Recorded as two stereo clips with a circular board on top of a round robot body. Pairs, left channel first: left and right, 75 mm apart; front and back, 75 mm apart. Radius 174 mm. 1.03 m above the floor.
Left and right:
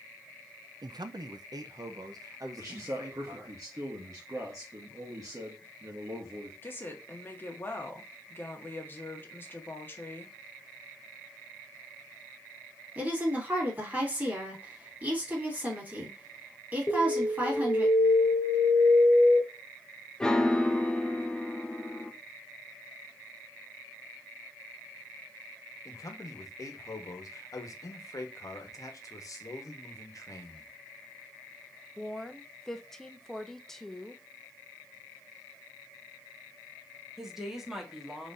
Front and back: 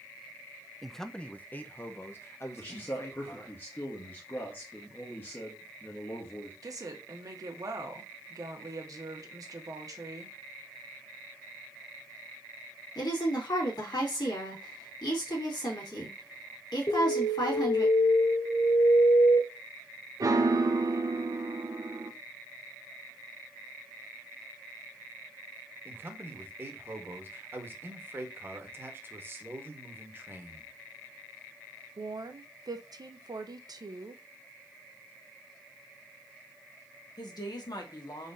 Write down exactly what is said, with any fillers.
In company with eight hobos, I was... But she sat perfectly still in his grasp and only said in a low voice, "Kiss it and make it well," gallantly observed Mister Balltree. It is in the heart of the High Sierra, east of Yosemite, eight thousand five hundred... In company with eight hobos, I was in a freight car attached to a slowly moving train. Born fifteen forty-two. His days might be long.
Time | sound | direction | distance
0.8 | a man speaking | 95° right | 0.5 m
2.6 | a man speaking | 60° right | 1.3 m
6.6 | a woman speaking | 150° left | 1.2 m
12.9 | a woman speaking | 20° right | 2 m
16.9 | an alarm | 20° left | 2 m
20.2 | a piano | 170° left | 0.7 m
25.9 | a man speaking | 125° left | 1.2 m
32.0 | a woman speaking | 175° left | 0.8 m
37.2 | a woman speaking | 5° right | 1.5 m